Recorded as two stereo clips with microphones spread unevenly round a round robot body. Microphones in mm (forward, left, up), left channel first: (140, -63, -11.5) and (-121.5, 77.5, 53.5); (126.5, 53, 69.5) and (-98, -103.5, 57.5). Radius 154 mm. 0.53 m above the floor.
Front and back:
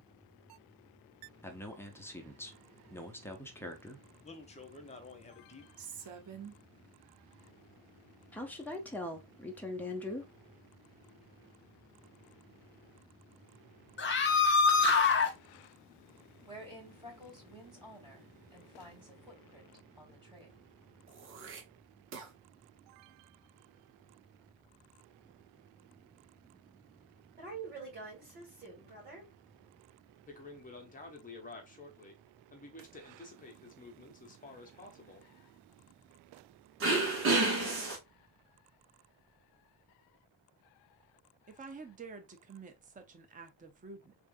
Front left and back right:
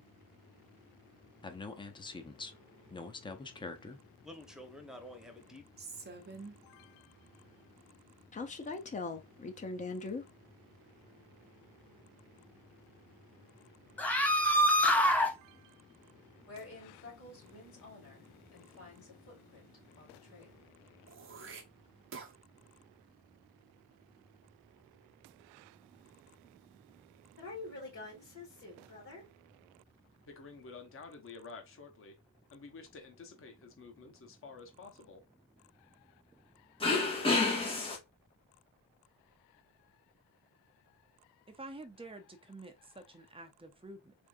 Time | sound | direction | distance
1.4 | a man speaking | 15° right | 0.6 m
4.2 | a man speaking | 60° right | 0.9 m
5.8 | a woman speaking | 175° left | 1.0 m
8.3 | a woman speaking | 10° left | 0.6 m
14.0 | a scream | 50° right | 1.0 m
16.4 | a woman speaking | 70° left | 3 m
21.1 | throat clearing | 160° right | 0.9 m
27.4 | a woman speaking | 85° left | 2.5 m
30.3 | a man speaking | 10° left | 1.0 m
36.8 | throat clearing | 105° left | 1.5 m
41.5 | a woman speaking | 155° right | 0.6 m